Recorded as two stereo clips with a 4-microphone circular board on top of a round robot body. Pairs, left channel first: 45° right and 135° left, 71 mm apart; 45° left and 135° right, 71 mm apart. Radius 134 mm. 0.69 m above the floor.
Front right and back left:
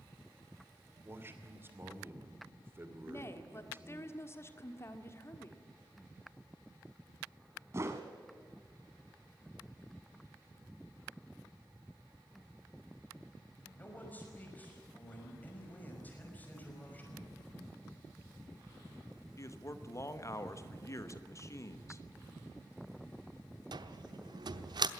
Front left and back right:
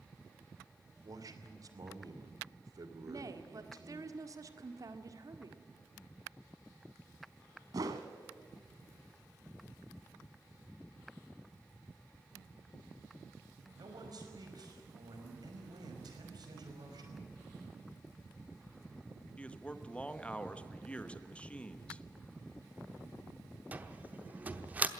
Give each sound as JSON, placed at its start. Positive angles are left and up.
{"t": 1.0, "sound": "a man speaking", "azimuth_deg": -165, "distance_m": 2.5}
{"t": 3.1, "sound": "a woman speaking", "azimuth_deg": -100, "distance_m": 1.7}
{"t": 7.7, "sound": "a whoosh", "azimuth_deg": -170, "distance_m": 0.9}
{"t": 13.7, "sound": "a man speaking", "azimuth_deg": -110, "distance_m": 5.5}
{"t": 19.4, "sound": "a man speaking", "azimuth_deg": -25, "distance_m": 1.3}
{"t": 23.7, "sound": "a cupboard door", "azimuth_deg": 155, "distance_m": 0.9}